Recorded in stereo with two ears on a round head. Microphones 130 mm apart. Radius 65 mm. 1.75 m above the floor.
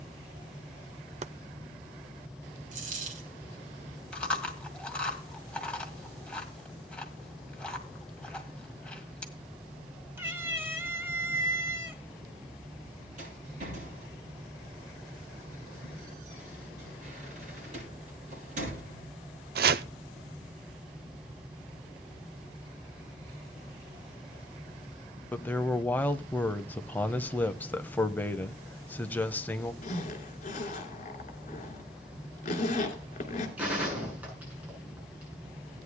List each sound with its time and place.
1.2 s chopping: 45° right (ahead or behind), 0.6 m
2.7 s a dropped coin: 55° right (ahead or behind), 2.5 m
4.1 s chewing: 5° left (ahead or behind), 2.0 m
10.2 s a cat meowing: 15° right (ahead or behind), 1.8 m
13.2 s a rattle: 55° right (ahead or behind), 8 m
19.6 s chopping: 70° right (ahead or behind), 0.6 m
25.3 s a man speaking: 10° left (ahead or behind), 0.8 m
29.8 s a zipper: 50° left (ahead or behind), 3 m
33.6 s a gunshot: 10° right (ahead or behind), 7 m